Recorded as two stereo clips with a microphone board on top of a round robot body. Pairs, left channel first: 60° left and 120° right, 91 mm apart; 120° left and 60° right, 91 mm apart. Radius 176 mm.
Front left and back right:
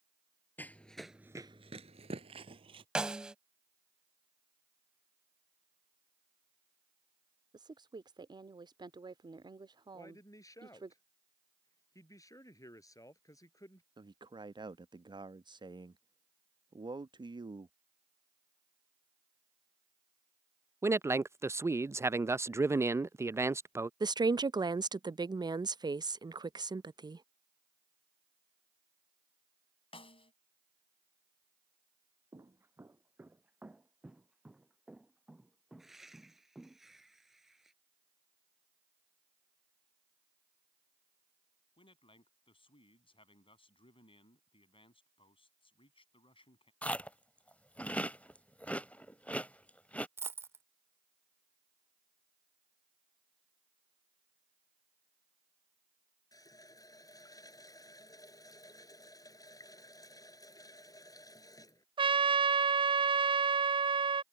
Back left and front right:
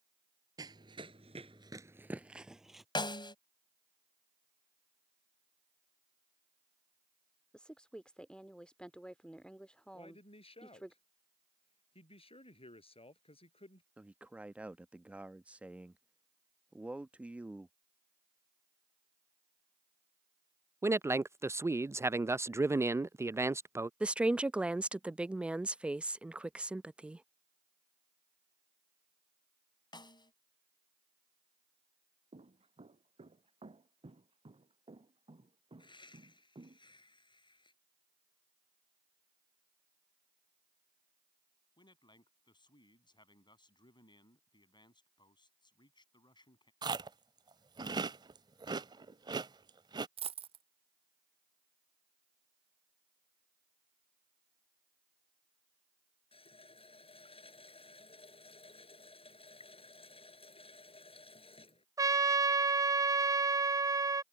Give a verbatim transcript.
The six weeks they annually spent away from their English home. Why didn't he shout? Reg- He'd be sure to hear himself, because he couldn't. So he cried out at the guards, saying, "Woe to you!" When at length the Swedes, having thus driven in the advanced boat, the stranger glanced at the big man's face in quick sympathy. When at length the Swedes, having thus driven in the advanced posts, reached the Russian camp.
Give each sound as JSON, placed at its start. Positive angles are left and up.
{"t": 0.6, "sound": "running footsteps", "azimuth_deg": -10}
{"t": 3.0, "sound": "a snare drum", "azimuth_deg": 160}
{"t": 7.5, "sound": "a woman speaking", "azimuth_deg": -160}
{"t": 9.9, "sound": "a man speaking", "azimuth_deg": 115}
{"t": 14.0, "sound": "a man speaking", "azimuth_deg": -135}
{"t": 20.8, "sound": "a man speaking", "azimuth_deg": -90}
{"t": 24.0, "sound": "a woman speaking", "azimuth_deg": -135}
{"t": 29.9, "sound": "a snare drum", "azimuth_deg": 80}
{"t": 32.3, "sound": "footsteps", "azimuth_deg": -60}
{"t": 35.8, "sound": "laughter", "azimuth_deg": 155}
{"t": 41.8, "sound": "a man speaking", "azimuth_deg": 85}
{"t": 46.8, "sound": "chewing", "azimuth_deg": -15}
{"t": 50.2, "sound": "a dropped coin", "azimuth_deg": -55}
{"t": 56.3, "sound": "a running tap", "azimuth_deg": 110}
{"t": 62.0, "sound": "a trumpet", "azimuth_deg": -110}